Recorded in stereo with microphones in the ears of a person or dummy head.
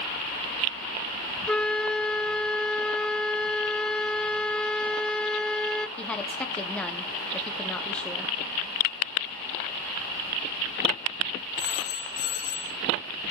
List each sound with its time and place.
1.5 s a flute: centre (ahead or behind), 0.6 m
6.0 s a woman speaking: 10° left (ahead or behind), 1.1 m
11.6 s a phone ringing: 55° left (ahead or behind), 3 m